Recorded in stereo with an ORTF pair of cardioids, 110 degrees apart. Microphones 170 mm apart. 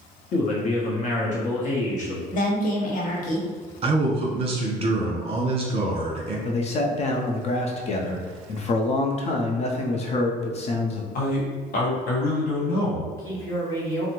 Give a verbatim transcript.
You will then be of a marriageable age. Then came anarchy. I will put Mister Durham on his guard. And they sat down on the grass together, and for a long time nothing was heard but sounds of... I, I, I really don't know. Keep your radio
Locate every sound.
0.3 s a man speaking: 50° left, 0.8 m
2.3 s a woman speaking: 50° left, 1.1 m
3.8 s a man speaking: 35° right, 1.0 m
6.5 s a man speaking: 40° left, 0.7 m
11.2 s a man speaking: 60° left, 1.3 m
13.2 s a woman speaking: 20° left, 1.4 m